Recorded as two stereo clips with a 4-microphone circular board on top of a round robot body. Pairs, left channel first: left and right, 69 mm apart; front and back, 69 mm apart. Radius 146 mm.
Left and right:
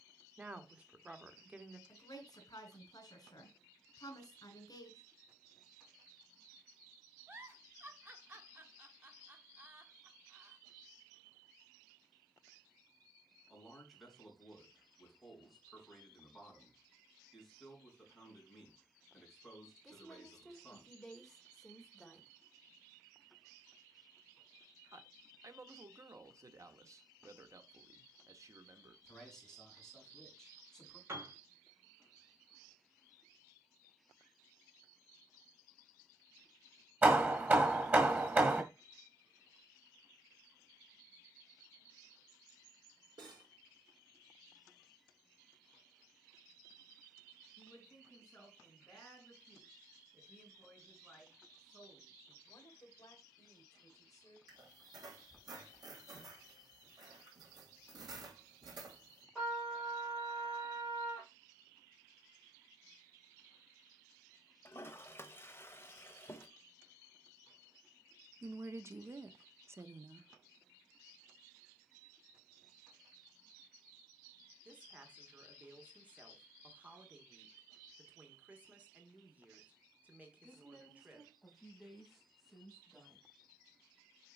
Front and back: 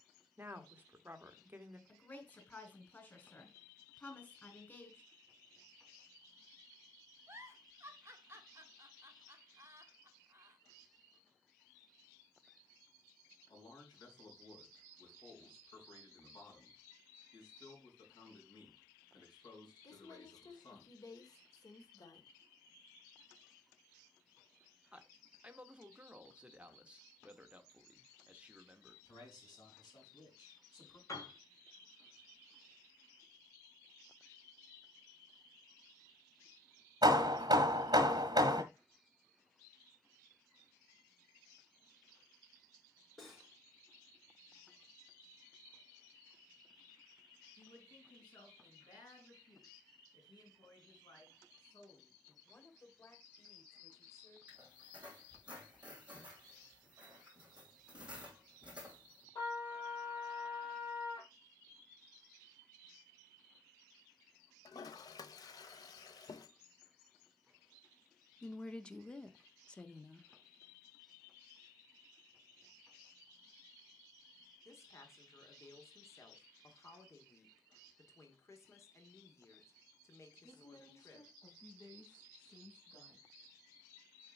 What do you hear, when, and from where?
0.4 s a woman speaking: 145° right, 1.4 m
1.9 s a woman speaking: 60° left, 2.5 m
7.3 s a giggle: 140° right, 1.4 m
13.5 s a man speaking: straight ahead, 4 m
19.8 s a woman speaking: 5° left, 1.8 m
24.9 s a man speaking: 110° right, 1.3 m
29.1 s a man speaking: 10° left, 4.5 m
31.1 s a piano: 40° right, 3 m
37.0 s hammering: 155° right, 1.5 m
43.2 s cutlery clinking: 90° right, 4.5 m
47.6 s a man speaking: straight ahead, 4.5 m
52.5 s a woman speaking: 50° left, 2.5 m
54.5 s a squeak: 105° right, 3.5 m
59.4 s a trumpet: 10° right, 3 m
64.7 s a toilet flushing: 30° left, 0.6 m
68.4 s a woman speaking: 70° right, 0.9 m
74.7 s a woman speaking: 30° right, 2 m
80.4 s a woman speaking: 5° right, 3.5 m